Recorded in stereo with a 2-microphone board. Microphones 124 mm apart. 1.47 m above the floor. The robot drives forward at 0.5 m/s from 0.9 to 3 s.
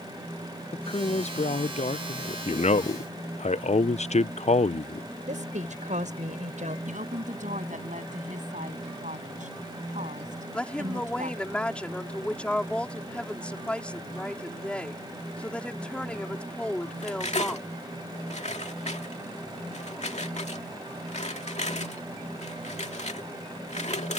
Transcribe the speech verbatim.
The colonel's brow darkened. You know, I always did call you. This speech caused me a jump. He opened the door that led to his side of the cottage. Paused. Let him the Wayne imagine unto which our vaulted heaven sufficeth night and day, so that in turning of its pole it fails not.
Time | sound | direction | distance
0.7 | a woman speaking | 55° left (ahead or behind) | ?
2.5 | a man speaking | 55° left (ahead or behind) | ?
5.3 | a woman speaking | 75° right (ahead or behind) | ?
6.9 | a woman speaking | 85° right | ?
10.5 | a woman speaking | 10° left (ahead or behind) | ?
17.0 | cutlery clinking | 65° left (ahead or behind) | ?